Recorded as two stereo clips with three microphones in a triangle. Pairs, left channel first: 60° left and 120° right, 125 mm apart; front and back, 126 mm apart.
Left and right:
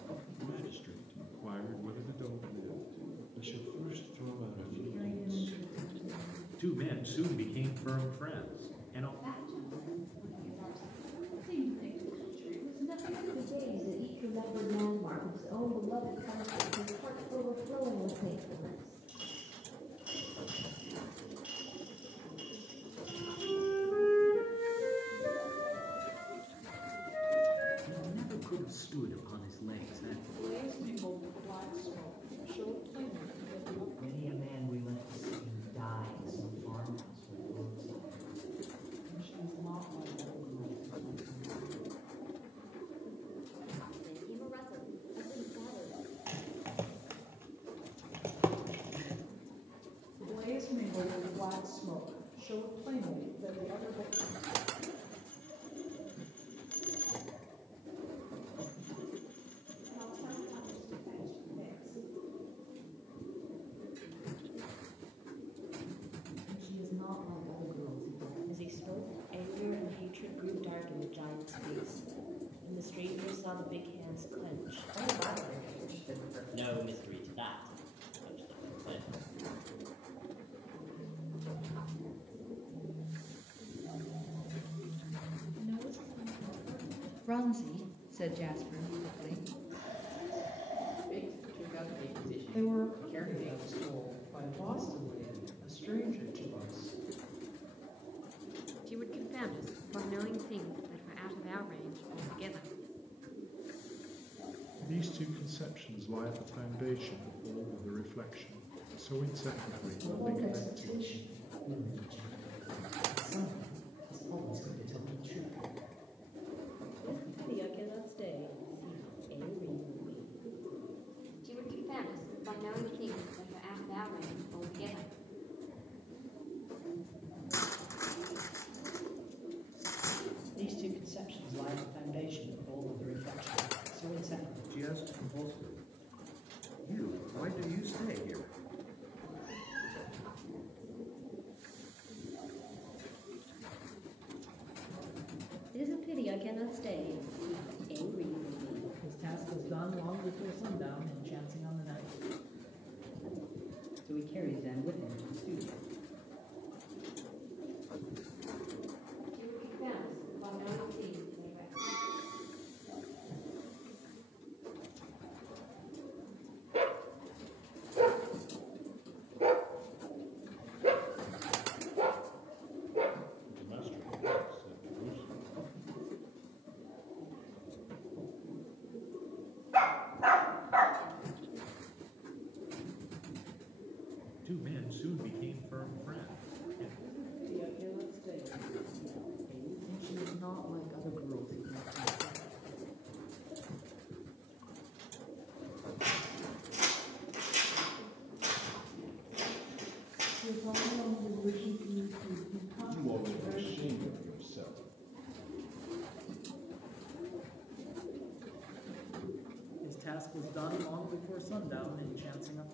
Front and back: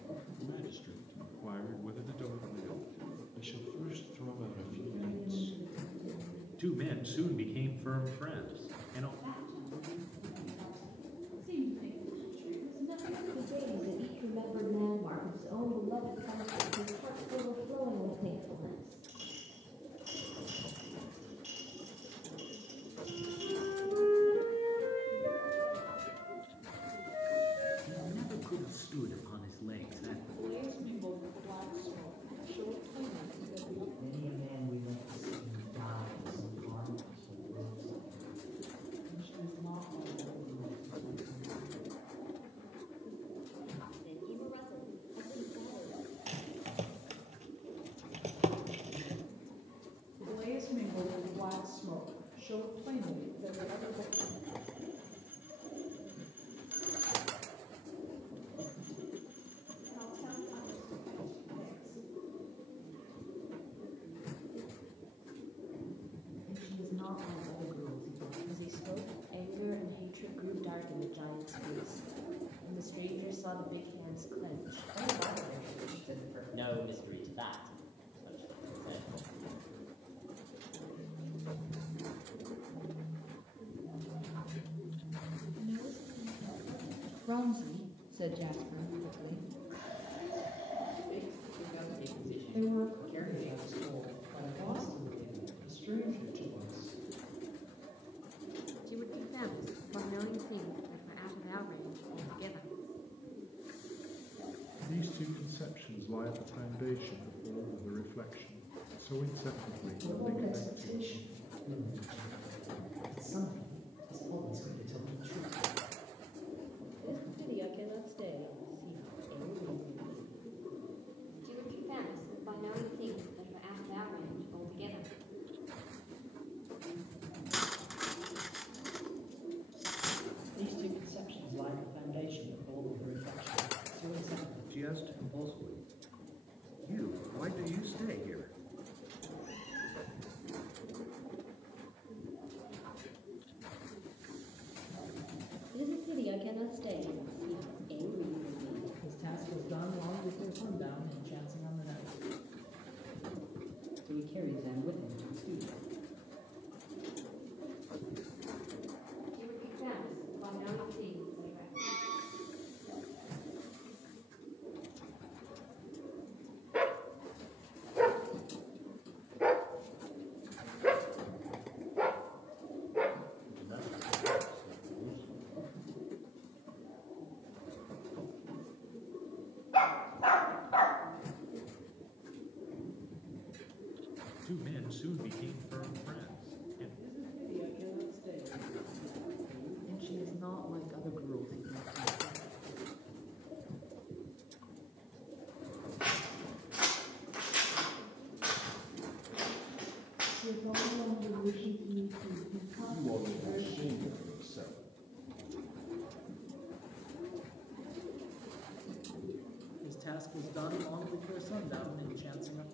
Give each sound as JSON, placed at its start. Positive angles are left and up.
{"t": 0.4, "sound": "a man speaking", "azimuth_deg": 25, "distance_m": 1.3}
{"t": 3.3, "sound": "a man speaking", "azimuth_deg": -90, "distance_m": 2.5}
{"t": 4.7, "sound": "a woman speaking", "azimuth_deg": 145, "distance_m": 6.0}
{"t": 6.6, "sound": "a man speaking", "azimuth_deg": 115, "distance_m": 1.7}
{"t": 9.2, "sound": "a woman speaking", "azimuth_deg": 155, "distance_m": 4.0}
{"t": 13.3, "sound": "a woman speaking", "azimuth_deg": -175, "distance_m": 2.5}
{"t": 19.1, "sound": "a clink", "azimuth_deg": 160, "distance_m": 3.0}
{"t": 23.0, "sound": "a flute", "azimuth_deg": 150, "distance_m": 4.0}
{"t": 27.9, "sound": "a man speaking", "azimuth_deg": 40, "distance_m": 1.4}
{"t": 30.3, "sound": "a woman speaking", "azimuth_deg": 140, "distance_m": 2.5}
{"t": 34.0, "sound": "a man speaking", "azimuth_deg": 145, "distance_m": 3.5}
{"t": 39.1, "sound": "a woman speaking", "azimuth_deg": -40, "distance_m": 3.5}
{"t": 44.0, "sound": "a woman speaking", "azimuth_deg": -5, "distance_m": 2.0}
{"t": 46.3, "sound": "a rattle", "azimuth_deg": 170, "distance_m": 0.6}
{"t": 50.2, "sound": "a woman speaking", "azimuth_deg": 180, "distance_m": 5.0}
{"t": 54.1, "sound": "dishes clattering", "azimuth_deg": 125, "distance_m": 0.8}
{"t": 59.9, "sound": "a woman speaking", "azimuth_deg": -75, "distance_m": 3.5}
{"t": 66.5, "sound": "a woman speaking", "azimuth_deg": -80, "distance_m": 5.0}
{"t": 68.5, "sound": "a woman speaking", "azimuth_deg": -130, "distance_m": 2.5}
{"t": 75.0, "sound": "a man speaking", "azimuth_deg": 170, "distance_m": 5.5}
{"t": 76.5, "sound": "a man speaking", "azimuth_deg": -130, "distance_m": 2.5}
{"t": 80.7, "sound": "a phone buzzing", "azimuth_deg": -100, "distance_m": 6.5}
{"t": 85.6, "sound": "a woman speaking", "azimuth_deg": 175, "distance_m": 1.9}
{"t": 87.3, "sound": "a woman speaking", "azimuth_deg": 145, "distance_m": 1.6}
{"t": 89.7, "sound": "a running tap", "azimuth_deg": -140, "distance_m": 4.5}
{"t": 91.1, "sound": "a man speaking", "azimuth_deg": -15, "distance_m": 2.0}
{"t": 92.5, "sound": "a woman speaking", "azimuth_deg": 150, "distance_m": 5.5}
{"t": 98.9, "sound": "a woman speaking", "azimuth_deg": -25, "distance_m": 1.2}
{"t": 104.9, "sound": "a man speaking", "azimuth_deg": -35, "distance_m": 1.4}
{"t": 110.0, "sound": "a man speaking", "azimuth_deg": -160, "distance_m": 4.0}
{"t": 117.0, "sound": "a woman speaking", "azimuth_deg": 125, "distance_m": 2.0}
{"t": 121.4, "sound": "a woman speaking", "azimuth_deg": 150, "distance_m": 3.5}
{"t": 127.5, "sound": "cutlery clinking", "azimuth_deg": 95, "distance_m": 0.7}
{"t": 130.6, "sound": "a man speaking", "azimuth_deg": 155, "distance_m": 3.0}
{"t": 134.7, "sound": "a man speaking", "azimuth_deg": 115, "distance_m": 1.3}
{"t": 139.2, "sound": "a cat meowing", "azimuth_deg": -20, "distance_m": 2.5}
{"t": 145.7, "sound": "a woman speaking", "azimuth_deg": 150, "distance_m": 2.0}
{"t": 149.0, "sound": "a man speaking", "azimuth_deg": -50, "distance_m": 1.6}
{"t": 154.1, "sound": "a man speaking", "azimuth_deg": 145, "distance_m": 1.8}
{"t": 159.3, "sound": "a woman speaking", "azimuth_deg": -135, "distance_m": 5.5}
{"t": 161.7, "sound": "a squeak", "azimuth_deg": 175, "distance_m": 1.7}
{"t": 166.7, "sound": "a dog barking", "azimuth_deg": -100, "distance_m": 0.7}
{"t": 173.5, "sound": "a man speaking", "azimuth_deg": -130, "distance_m": 2.5}
{"t": 179.7, "sound": "a dog barking", "azimuth_deg": -50, "distance_m": 2.5}
{"t": 184.4, "sound": "a man speaking", "azimuth_deg": -75, "distance_m": 1.5}
{"t": 187.0, "sound": "a woman speaking", "azimuth_deg": -170, "distance_m": 4.5}
{"t": 189.9, "sound": "a woman speaking", "azimuth_deg": 65, "distance_m": 1.2}
{"t": 196.0, "sound": "scissors", "azimuth_deg": -100, "distance_m": 2.5}
{"t": 200.4, "sound": "a woman speaking", "azimuth_deg": 180, "distance_m": 4.0}
{"t": 202.9, "sound": "a man speaking", "azimuth_deg": -125, "distance_m": 3.0}
{"t": 209.8, "sound": "a man speaking", "azimuth_deg": 10, "distance_m": 1.5}